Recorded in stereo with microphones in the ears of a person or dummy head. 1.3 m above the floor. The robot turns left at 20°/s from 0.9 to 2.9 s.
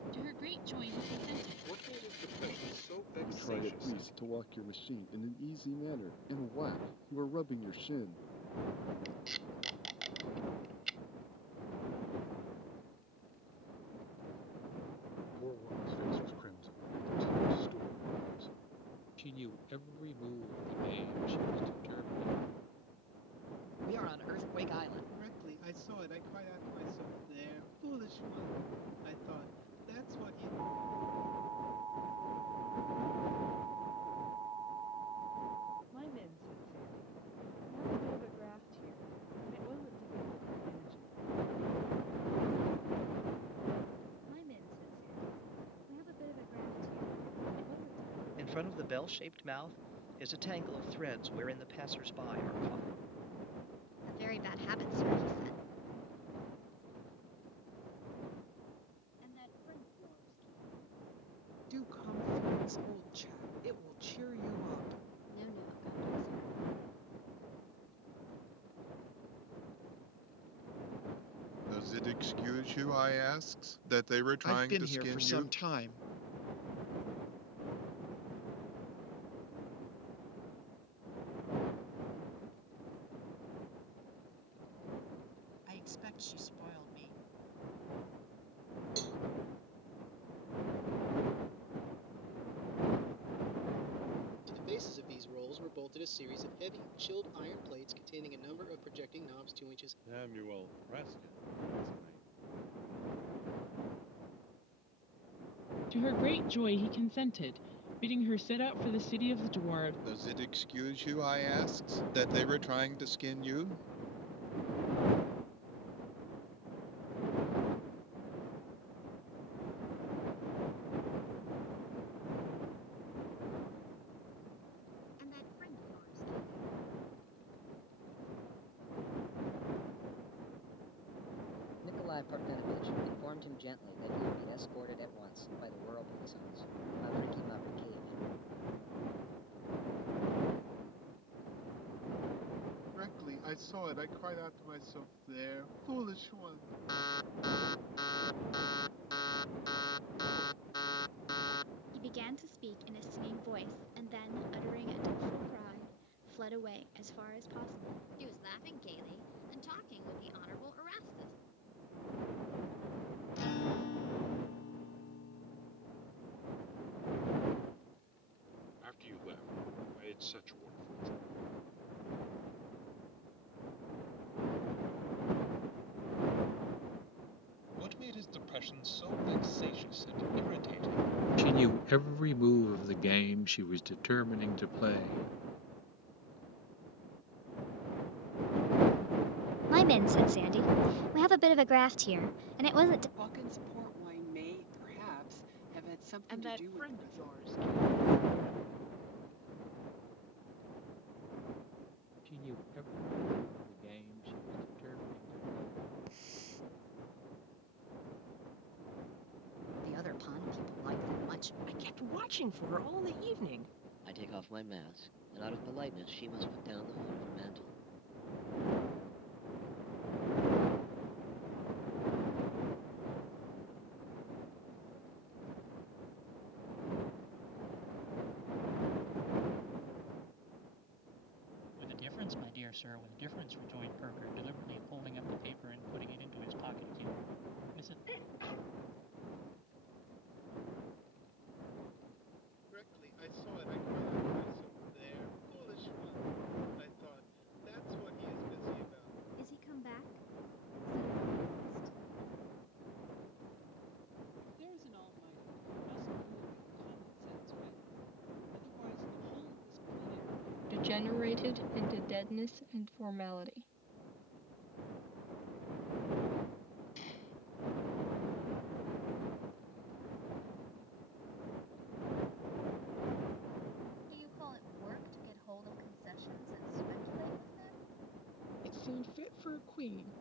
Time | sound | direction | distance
0.1 | a woman speaking | 60° right (ahead or behind) | ?
1.6 | a man speaking | 30° left (ahead or behind) | ?
3.3 | a man speaking | 25° left (ahead or behind) | ?
9.1 | tape being pulled | centre (ahead or behind) | ?
15.3 | a man speaking | 30° left (ahead or behind) | ?
19.2 | a man speaking | 25° left (ahead or behind) | ?
23.9 | a man speaking | 75° right (ahead or behind) | ?
25.2 | a man speaking | 80° right | ?
30.6 | an alarm | 10° right (ahead or behind) | ?
35.9 | a woman speaking | centre (ahead or behind) | ?
44.3 | a woman speaking | 60° right (ahead or behind) | ?
48.4 | a man speaking | 10° right (ahead or behind) | ?
54.1 | a woman speaking | 45° left (ahead or behind) | ?
59.2 | a woman speaking | 35° left (ahead or behind) | ?
61.7 | a woman speaking | 65° right (ahead or behind) | ?
65.3 | a woman speaking | 85° left | ?
71.7 | a man speaking | 80° right | ?
74.4 | a man speaking | 40° left (ahead or behind) | ?
85.7 | a woman speaking | 80° right | ?
89.0 | a cowbell | 50° right (ahead or behind) | ?
94.5 | a man speaking | 40° right (ahead or behind) | ?
100.0 | a man speaking | 45° right (ahead or behind) | ?
105.9 | a woman speaking | 35° left (ahead or behind) | ?
110.0 | a man speaking | 35° right (ahead or behind) | ?
125.2 | a woman speaking | 55° left (ahead or behind) | ?
131.8 | a man speaking | 20° left (ahead or behind) | ?
142.9 | a man speaking | 20° right (ahead or behind) | ?
146.9 | an alarm | 20° left (ahead or behind) | ?
151.9 | a woman speaking | 65° right (ahead or behind) | ?
158.2 | a woman speaking | 35° left (ahead or behind) | ?
163.4 | a guitar | 65° left (ahead or behind) | ?
168.8 | a man speaking | 10° right (ahead or behind) | ?
177.8 | a man speaking | 35° right (ahead or behind) | ?
181.4 | a man speaking | 80° left | ?
189.7 | a woman speaking | 75° right (ahead or behind) | ?
193.2 | a woman speaking | 55° right (ahead or behind) | ?
196.3 | a woman speaking | 5° left (ahead or behind) | ?
202.2 | a man speaking | 5° left (ahead or behind) | ?
206.1 | a hiss | 35° right (ahead or behind) | ?
209.8 | a woman speaking | 55° right (ahead or behind) | ?
211.7 | a woman speaking | 80° right | ?
214.1 | a man speaking | 10° right (ahead or behind) | ?
231.8 | a man speaking | 25° right (ahead or behind) | ?
238.1 | a sneeze | 25° left (ahead or behind) | ?
242.7 | a man speaking | 5° left (ahead or behind) | ?
249.4 | a woman speaking | 65° left (ahead or behind) | ?
254.4 | a woman speaking | 40° right (ahead or behind) | ?
260.7 | a woman speaking | 15° right (ahead or behind) | ?
267.0 | a gunshot | 40° left (ahead or behind) | ?
274.1 | a woman speaking | 15° right (ahead or behind) | ?
278.6 | a woman speaking | 20° left (ahead or behind) | ?